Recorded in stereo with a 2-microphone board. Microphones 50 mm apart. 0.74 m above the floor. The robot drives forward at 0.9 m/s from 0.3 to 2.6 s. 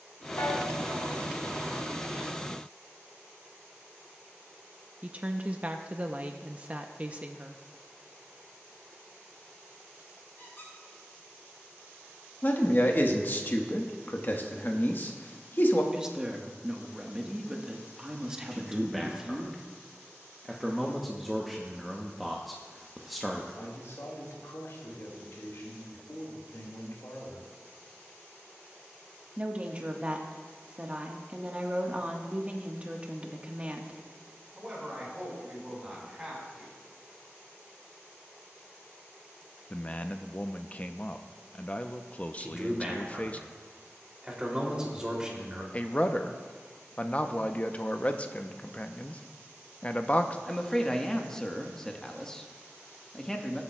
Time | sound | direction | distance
0.4 | a piano | 85° left | 4 m
5.0 | a woman speaking | 30° right (ahead or behind) | 0.5 m
10.4 | a squeak | 45° left (ahead or behind) | 4 m
12.4 | a man speaking | 45° left (ahead or behind) | 1.0 m
15.9 | a woman speaking | 15° right (ahead or behind) | 1.1 m
18.5 | a man speaking | centre (ahead or behind) | 0.7 m
23.6 | a man speaking | 75° left (ahead or behind) | 4 m
29.4 | a woman speaking | 25° right (ahead or behind) | 1.0 m
34.5 | a man speaking | 10° right (ahead or behind) | 3.5 m
39.7 | a man speaking | 30° left (ahead or behind) | 0.5 m
42.4 | a man speaking | 15° right (ahead or behind) | 2 m
45.7 | a man speaking | 30° left (ahead or behind) | 0.6 m
50.5 | a man speaking | 15° left (ahead or behind) | 1.0 m